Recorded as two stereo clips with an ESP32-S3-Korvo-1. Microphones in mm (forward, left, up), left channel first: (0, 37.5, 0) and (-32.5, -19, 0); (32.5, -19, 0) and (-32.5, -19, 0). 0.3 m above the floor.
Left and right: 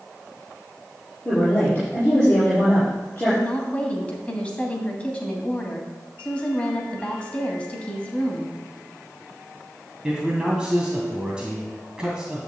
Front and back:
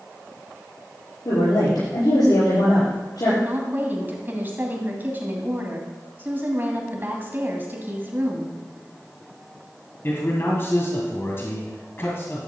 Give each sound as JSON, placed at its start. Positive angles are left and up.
{"t": 1.2, "sound": "a woman speaking", "azimuth_deg": -10, "distance_m": 5.5}
{"t": 3.4, "sound": "a woman speaking", "azimuth_deg": 130, "distance_m": 2.5}
{"t": 10.0, "sound": "a man speaking", "azimuth_deg": -45, "distance_m": 2.0}